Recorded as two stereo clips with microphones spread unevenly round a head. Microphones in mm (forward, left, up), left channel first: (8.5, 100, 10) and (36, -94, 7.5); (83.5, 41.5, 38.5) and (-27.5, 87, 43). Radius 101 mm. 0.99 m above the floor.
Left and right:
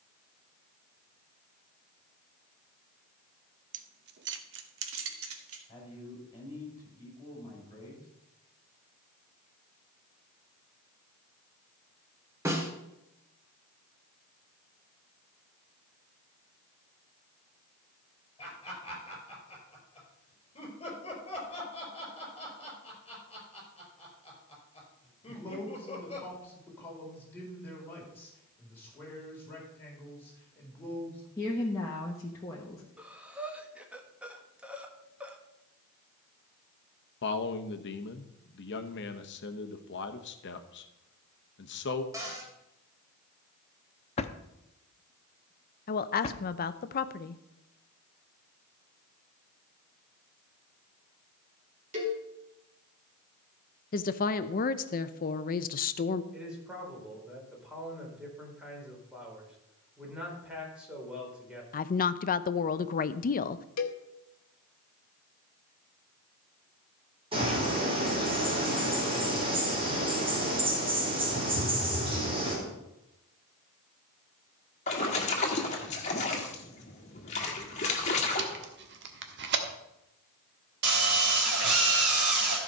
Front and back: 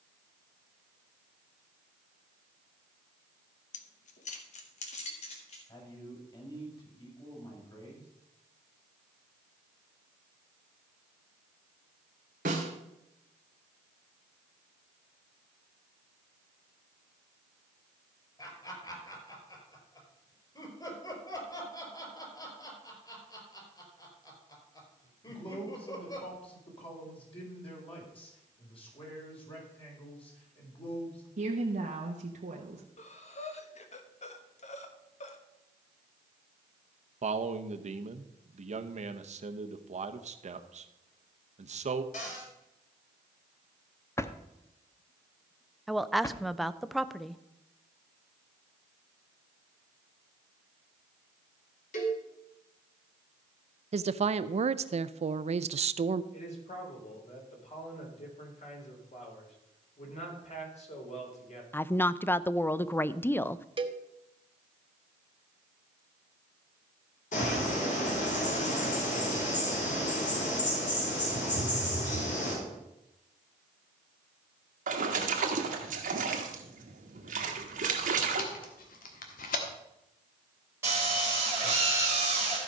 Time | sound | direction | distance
3.7 | keys jangling | 30° right | 0.7 m
5.7 | a man speaking | 25° left | 5.5 m
12.4 | a snare drum | 160° right | 1.6 m
18.4 | laughter | 35° left | 5 m
25.2 | a man speaking | 15° left | 4 m
31.4 | a woman speaking | 175° left | 1.1 m
33.0 | breathing | straight ahead | 1.2 m
37.2 | a man speaking | 135° left | 0.9 m
42.1 | a cupboard door | 5° right | 3 m
44.2 | a drawer | 45° left | 0.6 m
45.9 | a woman speaking | 65° left | 0.6 m
51.9 | a cowbell | 25° right | 2.5 m
53.9 | a woman speaking | 140° left | 0.5 m
56.3 | a man speaking | 5° left | 3.5 m
61.7 | a woman speaking | 50° left | 0.5 m
63.8 | a cowbell | 110° left | 1.0 m
67.3 | a bird | 20° right | 4 m
71.5 | a phone buzzing | 30° left | 3 m
74.9 | a splash | 160° left | 1.6 m
78.4 | tape being pulled | 45° right | 1.2 m
80.8 | a drill | 125° right | 2.5 m